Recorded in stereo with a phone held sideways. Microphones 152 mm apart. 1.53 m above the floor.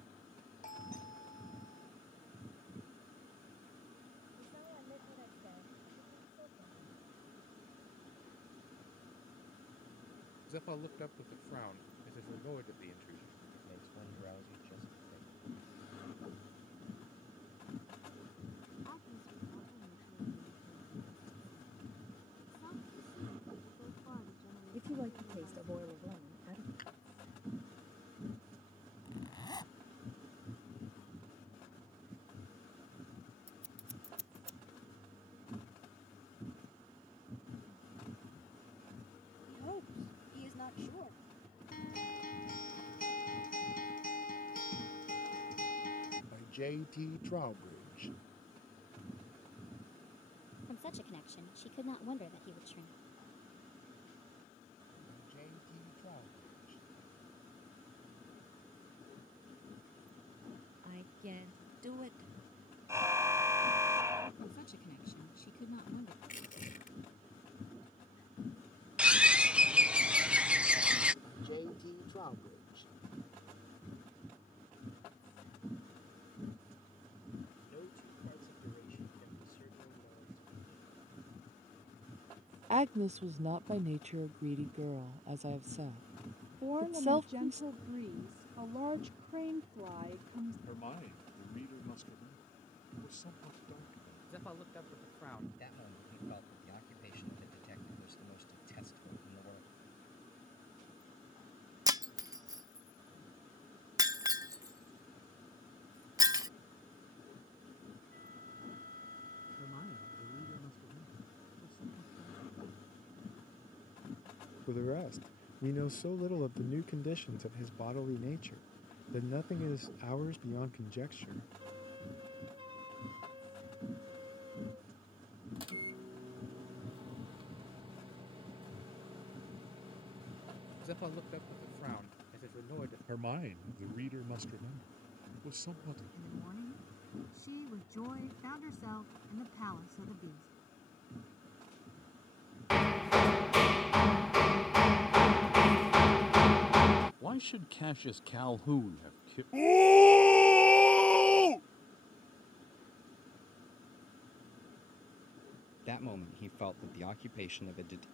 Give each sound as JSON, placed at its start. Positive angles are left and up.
{"t": 0.6, "sound": "a doorbell", "side_deg": 55}
{"t": 4.4, "sound": "a woman speaking", "side_deg": -65}
{"t": 10.5, "sound": "a man speaking", "side_deg": 85}
{"t": 13.5, "sound": "a man speaking", "side_deg": 70}
{"t": 18.9, "sound": "a woman speaking", "side_deg": 25}
{"t": 24.7, "sound": "a woman speaking", "side_deg": -20}
{"t": 26.8, "sound": "a clap", "side_deg": 70}
{"t": 29.1, "sound": "a zipper", "side_deg": 25}
{"t": 33.5, "sound": "scissors", "side_deg": -45}
{"t": 39.5, "sound": "a woman speaking", "side_deg": 70}
{"t": 41.7, "sound": "a guitar", "side_deg": 70}
{"t": 46.3, "sound": "a man speaking", "side_deg": 65}
{"t": 50.7, "sound": "a woman speaking", "side_deg": 45}
{"t": 55.1, "sound": "a man speaking", "side_deg": 65}
{"t": 60.8, "sound": "a woman speaking", "side_deg": -65}
{"t": 62.9, "sound": "a car horn", "side_deg": -20}
{"t": 64.4, "sound": "a woman speaking", "side_deg": 75}
{"t": 66.2, "sound": "crushing", "side_deg": 65}
{"t": 69.0, "sound": "a bird", "side_deg": -5}
{"t": 71.2, "sound": "a man speaking", "side_deg": 30}
{"t": 77.7, "sound": "a man speaking", "side_deg": 70}
{"t": 82.7, "sound": "a woman speaking", "side_deg": -45}
{"t": 86.6, "sound": "a woman speaking", "side_deg": -45}
{"t": 90.7, "sound": "a man speaking", "side_deg": 55}
{"t": 94.3, "sound": "a man speaking", "side_deg": 10}
{"t": 95.6, "sound": "a man speaking", "side_deg": 85}
{"t": 101.9, "sound": "breaking glass", "side_deg": -25}
{"t": 108.1, "sound": "a flute", "side_deg": -70}
{"t": 109.6, "sound": "a man speaking", "side_deg": 35}
{"t": 114.7, "sound": "a man speaking", "side_deg": 65}
{"t": 121.6, "sound": "a flute", "side_deg": -35}
{"t": 125.5, "sound": "a microwave", "side_deg": -35}
{"t": 130.8, "sound": "a man speaking", "side_deg": 80}
{"t": 133.1, "sound": "a man speaking", "side_deg": -70}
{"t": 136.1, "sound": "a woman speaking", "side_deg": 20}
{"t": 142.7, "sound": "hammering", "side_deg": 0}
{"t": 147.2, "sound": "a man speaking", "side_deg": 35}
{"t": 149.5, "sound": "a scream", "side_deg": 10}
{"t": 155.9, "sound": "a man speaking", "side_deg": 50}